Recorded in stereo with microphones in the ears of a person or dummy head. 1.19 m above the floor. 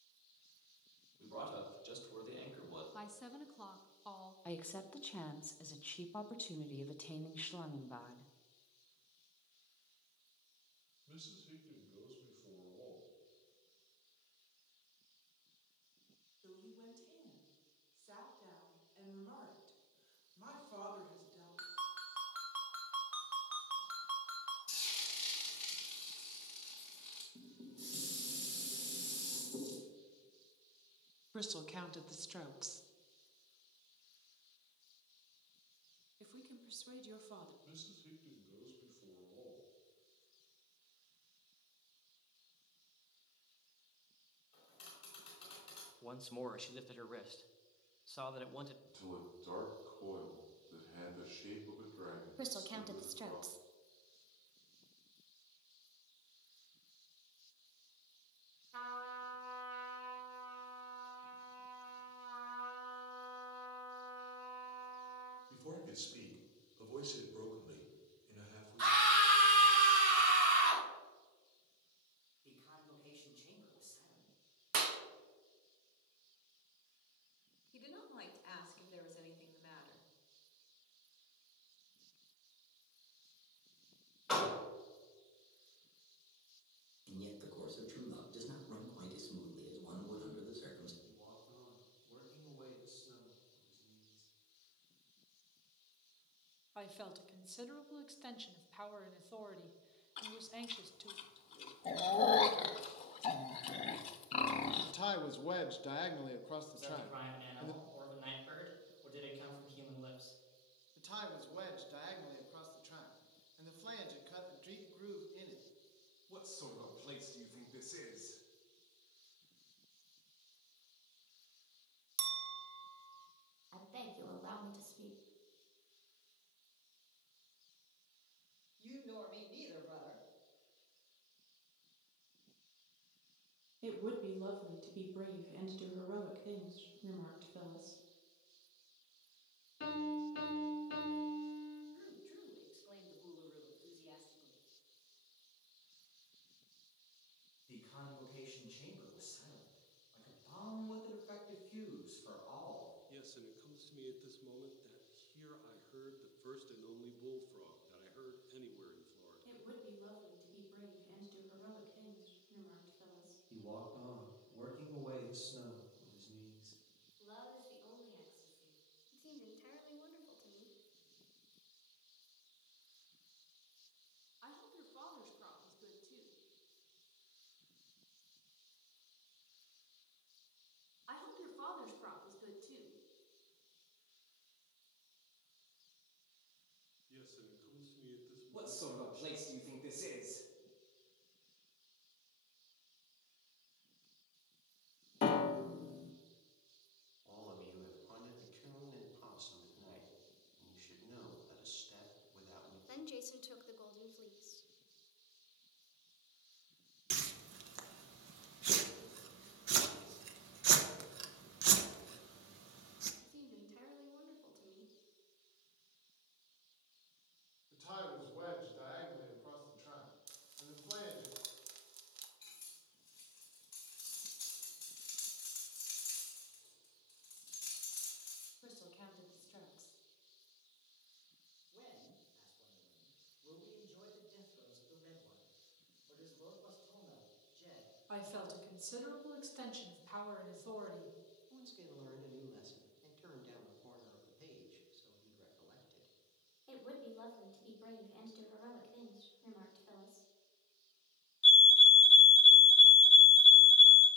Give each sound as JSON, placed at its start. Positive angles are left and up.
{"t": 1.2, "sound": "a man speaking", "side_deg": -60, "distance_m": 4.0}
{"t": 2.9, "sound": "a woman speaking", "side_deg": 0, "distance_m": 0.5}
{"t": 4.5, "sound": "a woman speaking", "side_deg": 10, "distance_m": 0.5}
{"t": 11.1, "sound": "a man speaking", "side_deg": -40, "distance_m": 3.5}
{"t": 16.4, "sound": "a woman speaking", "side_deg": -55, "distance_m": 3.5}
{"t": 21.6, "sound": "a ringtone", "side_deg": -10, "distance_m": 1.4}
{"t": 24.7, "sound": "frying", "side_deg": 10, "distance_m": 2.0}
{"t": 27.4, "sound": "dishes clattering", "side_deg": -30, "distance_m": 1.6}
{"t": 31.3, "sound": "a woman speaking", "side_deg": -5, "distance_m": 0.6}
{"t": 36.2, "sound": "a woman speaking", "side_deg": -75, "distance_m": 1.2}
{"t": 37.6, "sound": "a man speaking", "side_deg": -60, "distance_m": 2.5}
{"t": 44.5, "sound": "tapping", "side_deg": 35, "distance_m": 2.5}
{"t": 46.0, "sound": "a man speaking", "side_deg": 5, "distance_m": 0.5}
{"t": 48.9, "sound": "a man speaking", "side_deg": -70, "distance_m": 1.5}
{"t": 52.4, "sound": "a woman speaking", "side_deg": -25, "distance_m": 0.7}
{"t": 58.7, "sound": "a trumpet", "side_deg": -55, "distance_m": 1.7}
{"t": 65.5, "sound": "a man speaking", "side_deg": -85, "distance_m": 3.0}
{"t": 68.8, "sound": "a scream", "side_deg": -65, "distance_m": 3.0}
{"t": 72.4, "sound": "a man speaking", "side_deg": -30, "distance_m": 3.5}
{"t": 74.7, "sound": "a clap", "side_deg": -45, "distance_m": 0.6}
{"t": 77.7, "sound": "a woman speaking", "side_deg": 50, "distance_m": 1.6}
{"t": 84.3, "sound": "a door slam", "side_deg": 0, "distance_m": 2.5}
{"t": 87.1, "sound": "a man speaking", "side_deg": -90, "distance_m": 3.5}
{"t": 91.0, "sound": "a man speaking", "side_deg": -40, "distance_m": 2.0}
{"t": 96.8, "sound": "a woman speaking", "side_deg": -5, "distance_m": 0.7}
{"t": 100.2, "sound": "chewing", "side_deg": 35, "distance_m": 0.6}
{"t": 104.8, "sound": "a man speaking", "side_deg": 30, "distance_m": 0.6}
{"t": 106.7, "sound": "a man speaking", "side_deg": -35, "distance_m": 3.0}
{"t": 111.0, "sound": "a man speaking", "side_deg": -60, "distance_m": 1.0}
{"t": 116.3, "sound": "a man speaking", "side_deg": -20, "distance_m": 1.5}
{"t": 122.2, "sound": "a clink", "side_deg": -75, "distance_m": 1.0}
{"t": 123.7, "sound": "a woman speaking", "side_deg": -40, "distance_m": 1.2}
{"t": 128.8, "sound": "a woman speaking", "side_deg": -75, "distance_m": 2.5}
{"t": 133.8, "sound": "a woman speaking", "side_deg": -50, "distance_m": 1.0}
{"t": 139.8, "sound": "a piano", "side_deg": 50, "distance_m": 2.5}
{"t": 141.9, "sound": "a woman speaking", "side_deg": -5, "distance_m": 2.5}
{"t": 147.7, "sound": "a man speaking", "side_deg": 35, "distance_m": 2.5}
{"t": 153.1, "sound": "a man speaking", "side_deg": -60, "distance_m": 0.8}
{"t": 159.4, "sound": "a woman speaking", "side_deg": -50, "distance_m": 2.0}
{"t": 163.5, "sound": "a man speaking", "side_deg": -35, "distance_m": 1.2}
{"t": 167.2, "sound": "a woman speaking", "side_deg": -80, "distance_m": 3.5}
{"t": 169.1, "sound": "a woman speaking", "side_deg": 50, "distance_m": 1.3}
{"t": 174.4, "sound": "a woman speaking", "side_deg": -55, "distance_m": 1.6}
{"t": 181.1, "sound": "a woman speaking", "side_deg": -55, "distance_m": 2.0}
{"t": 187.1, "sound": "a man speaking", "side_deg": -60, "distance_m": 1.8}
{"t": 188.5, "sound": "a man speaking", "side_deg": -50, "distance_m": 1.7}
{"t": 195.2, "sound": "a piano", "side_deg": 30, "distance_m": 0.5}
{"t": 197.2, "sound": "a man speaking", "side_deg": -45, "distance_m": 2.5}
{"t": 202.9, "sound": "a woman speaking", "side_deg": 75, "distance_m": 0.6}
{"t": 207.1, "sound": "a whoosh", "side_deg": -65, "distance_m": 0.6}
{"t": 213.2, "sound": "a woman speaking", "side_deg": -55, "distance_m": 1.9}
{"t": 217.7, "sound": "a man speaking", "side_deg": -15, "distance_m": 2.5}
{"t": 220.3, "sound": "frying", "side_deg": -55, "distance_m": 0.8}
{"t": 222.4, "sound": "cutlery clinking", "side_deg": 25, "distance_m": 1.9}
{"t": 228.6, "sound": "a woman speaking", "side_deg": 35, "distance_m": 1.9}
{"t": 231.7, "sound": "a man speaking", "side_deg": -85, "distance_m": 2.5}
{"t": 238.1, "sound": "a woman speaking", "side_deg": -70, "distance_m": 2.0}
{"t": 241.5, "sound": "a man speaking", "side_deg": -40, "distance_m": 2.5}
{"t": 246.7, "sound": "a woman speaking", "side_deg": 0, "distance_m": 3.5}
{"t": 251.4, "sound": "a fire alarm", "side_deg": 35, "distance_m": 1.1}